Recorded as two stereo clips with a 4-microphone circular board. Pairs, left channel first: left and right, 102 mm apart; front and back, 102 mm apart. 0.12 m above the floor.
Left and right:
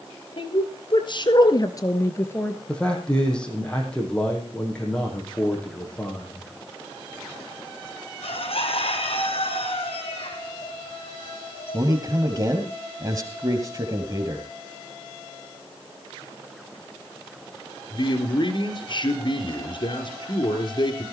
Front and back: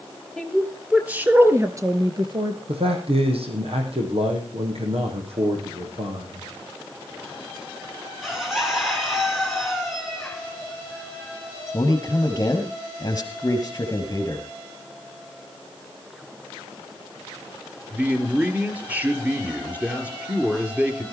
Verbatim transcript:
And you would surely have told me before. The fact is, in active life, one cannot afford to refine. Won't he come again? Asked grief-stricken Peter. The ingredients should be used as pure as they can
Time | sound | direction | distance
0.4 | a woman speaking | 90° left | 2.5 m
2.7 | a man speaking | 170° left | 4.5 m
8.2 | a bird | 90° left | 2.0 m
11.7 | a man speaking | 45° right | 3 m
17.9 | a man speaking | 110° left | 3 m